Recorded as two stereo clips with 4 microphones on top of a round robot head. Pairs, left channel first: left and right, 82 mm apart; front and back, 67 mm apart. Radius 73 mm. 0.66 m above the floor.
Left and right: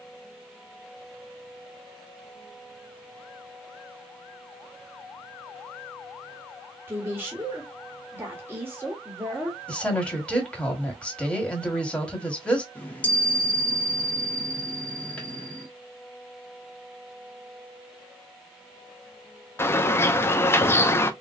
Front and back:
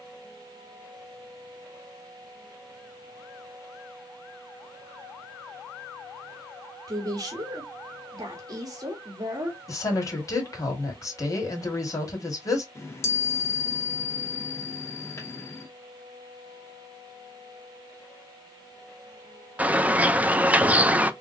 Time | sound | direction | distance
6.9 | a woman speaking | 155° right | 1.8 m
9.7 | a woman speaking | 15° left | 1.9 m
12.8 | a chime | 25° left | 1.6 m
19.6 | a bird | 125° left | 0.6 m